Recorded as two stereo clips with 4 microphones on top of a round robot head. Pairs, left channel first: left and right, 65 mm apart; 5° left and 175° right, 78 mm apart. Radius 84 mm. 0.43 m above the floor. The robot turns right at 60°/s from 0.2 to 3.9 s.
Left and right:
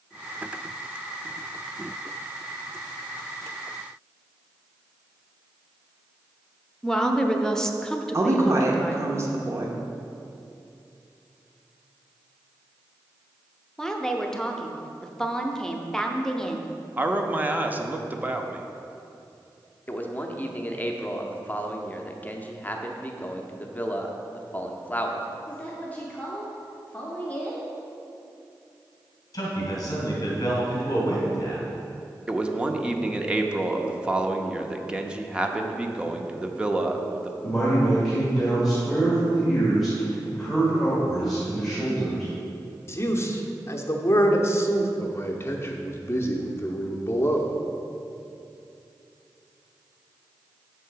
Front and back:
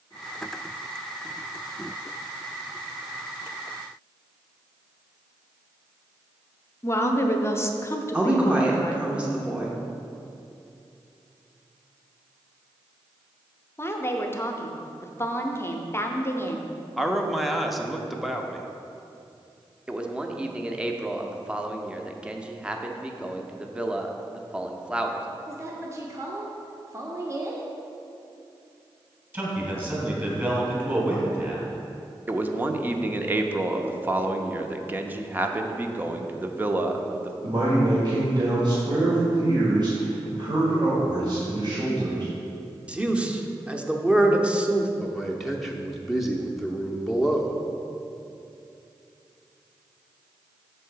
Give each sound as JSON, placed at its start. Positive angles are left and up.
{"t": 6.8, "sound": "a woman speaking", "azimuth_deg": 15, "distance_m": 0.8}
{"t": 8.1, "sound": "a woman speaking", "azimuth_deg": -105, "distance_m": 0.9}
{"t": 13.8, "sound": "a woman speaking", "azimuth_deg": 15, "distance_m": 0.8}
{"t": 17.0, "sound": "a man speaking", "azimuth_deg": -85, "distance_m": 0.8}
{"t": 19.9, "sound": "a man speaking", "azimuth_deg": 120, "distance_m": 0.8}
{"t": 25.5, "sound": "a woman speaking", "azimuth_deg": 150, "distance_m": 1.0}
{"t": 29.3, "sound": "a man speaking", "azimuth_deg": 125, "distance_m": 2.5}
{"t": 32.3, "sound": "a man speaking", "azimuth_deg": -145, "distance_m": 0.8}
{"t": 37.4, "sound": "a man speaking", "azimuth_deg": 180, "distance_m": 2.0}
{"t": 42.9, "sound": "a man speaking", "azimuth_deg": 115, "distance_m": 0.9}
{"t": 45.0, "sound": "a man speaking", "azimuth_deg": 100, "distance_m": 0.8}